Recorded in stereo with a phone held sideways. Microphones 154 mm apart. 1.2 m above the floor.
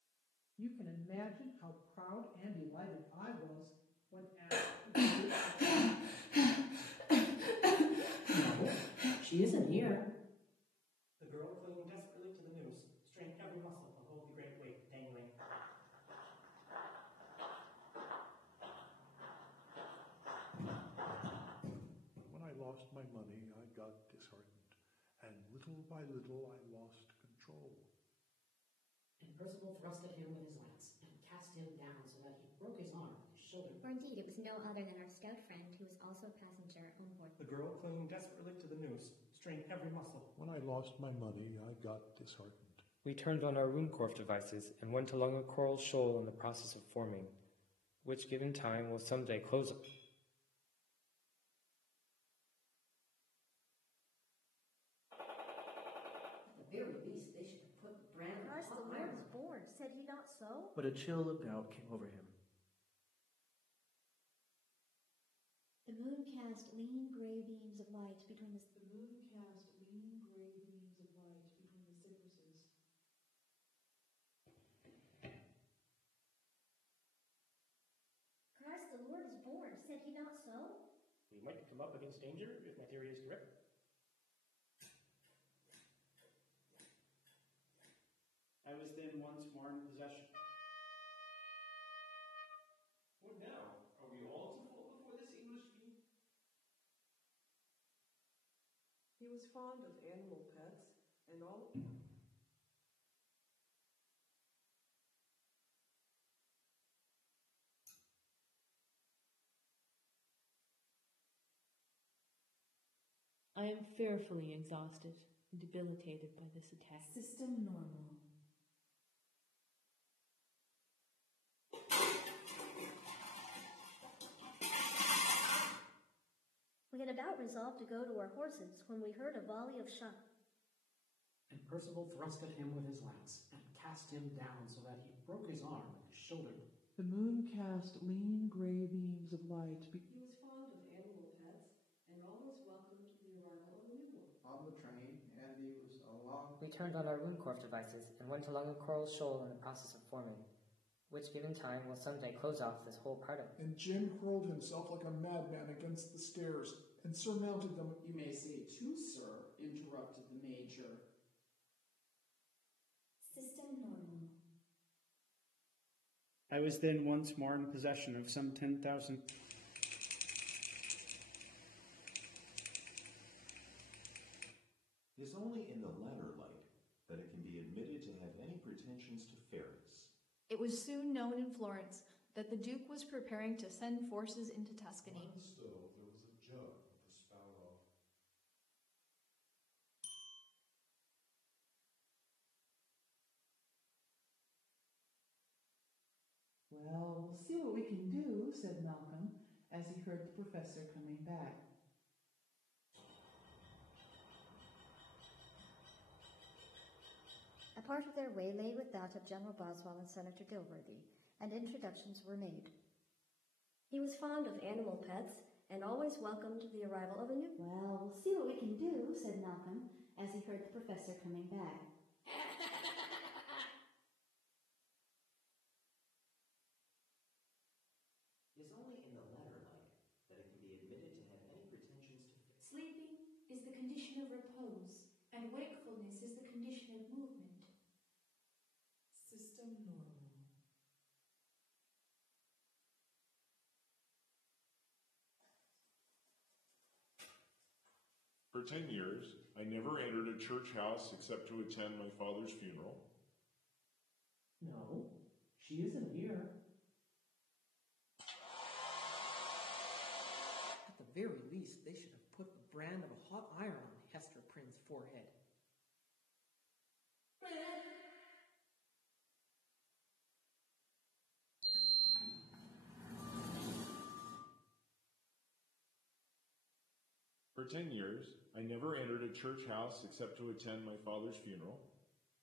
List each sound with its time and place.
0.6 s a woman speaking: 10° left (ahead or behind), 1.1 m; by 5.5 s 80° left, 2.5 m
4.5 s breathing: 75° left (ahead or behind), 1.4 m
8.3 s a woman speaking: 60° left (ahead or behind), 2.5 m
11.2 s a man speaking: 85° right, 6 m
15.4 s running footsteps: 70° right (ahead or behind), 4.5 m; by 21.5 s 80° right, 8 m
20.5 s tapping: 85° right, 7 m
22.3 s a man speaking: 10° right (ahead or behind), 1.0 m
29.2 s a man speaking: 70° right (ahead or behind), 3.5 m
33.8 s a woman speaking: 80° right, 1.0 m
37.4 s a man speaking: 80° left, 1.5 m
40.4 s a man speaking: 35° left (ahead or behind), 0.7 m
43.0 s a man speaking: 55° left (ahead or behind), 0.5 m
49.8 s a clink: 75° right (ahead or behind), 5 m
55.1 s a gunshot: 20° right (ahead or behind), 1.7 m
56.5 s a woman speaking: 80° right, 6.5 m
58.4 s a woman speaking: 15° right (ahead or behind), 1.0 m
60.8 s a man speaking: 5° right (ahead or behind), 0.9 m
65.9 s a woman speaking: 45° right (ahead or behind), 1.4 m
68.8 s a woman speaking: 35° left (ahead or behind), 3.5 m
74.5 s a drawer: 60° left (ahead or behind), 1.7 m
78.5 s a woman speaking: 60° right (ahead or behind), 3 m
81.3 s a man speaking: 55° right (ahead or behind), 1.4 m
84.8 s scissors: 70° right (ahead or behind), 4.5 m
88.7 s a man speaking: 60° left (ahead or behind), 2.5 m
90.3 s a trumpet: 60° left (ahead or behind), 0.9 m
93.2 s a man speaking: 85° right, 7.5 m
99.2 s a woman speaking: 25° left (ahead or behind), 1.9 m
101.7 s a cupboard door: 40° right (ahead or behind), 1.9 m
107.9 s scissors: 20° left (ahead or behind), 2.5 m
113.6 s a woman speaking: 50° right (ahead or behind), 0.7 m
117.0 s a woman speaking: 30° left (ahead or behind), 1.6 m
121.7 s dishes clattering: 50° left (ahead or behind), 0.9 m
126.9 s a woman speaking: 10° left (ahead or behind), 1.1 m
131.5 s a man speaking: 20° right (ahead or behind), 2.0 m
137.0 s a woman speaking: 10° left (ahead or behind), 0.7 m
140.1 s a woman speaking: 90° right, 7.5 m
144.4 s a man speaking: 50° left (ahead or behind), 1.5 m
146.6 s a man speaking: 25° right (ahead or behind), 1.0 m
153.6 s a woman speaking: 50° left (ahead or behind), 1.0 m
158.0 s a woman speaking: 65° left (ahead or behind), 1.8 m
163.2 s a woman speaking: 50° left (ahead or behind), 4 m
166.5 s a man speaking: 70° right (ahead or behind), 0.5 m
169.3 s a bell: 70° left (ahead or behind), 0.7 m
175.2 s a man speaking: 40° right (ahead or behind), 1.2 m
180.5 s a woman speaking: centre (ahead or behind), 0.9 m
185.0 s a man speaking: 70° right (ahead or behind), 5 m
190.0 s a bell: 50° right (ahead or behind), 2 m
196.7 s a woman speaking: 60° right (ahead or behind), 1.1 m
202.9 s a bird: 80° right, 5 m
207.8 s a woman speaking: 15° right (ahead or behind), 0.8 m
213.9 s a woman speaking: 10° right (ahead or behind), 1.3 m
217.6 s a woman speaking: 40° right (ahead or behind), 1.2 m
222.3 s laughter: 35° left (ahead or behind), 1.4 m
228.6 s a man speaking: 45° left (ahead or behind), 3.5 m
232.6 s a woman speaking: 65° right (ahead or behind), 4 m
239.1 s a woman speaking: 35° right (ahead or behind), 3.5 m
245.4 s frying: 75° right (ahead or behind), 6.5 m
248.5 s a man speaking: 40° left (ahead or behind), 1.2 m
254.6 s a woman speaking: 60° right (ahead or behind), 1.6 m
258.2 s a hair dryer: 35° left (ahead or behind), 0.9 m
260.9 s a woman speaking: 80° left, 0.9 m
267.4 s singing: 45° left (ahead or behind), 3 m
271.6 s a sliding door: 25° right (ahead or behind), 2.5 m
277.6 s a man speaking: 35° right (ahead or behind), 0.6 m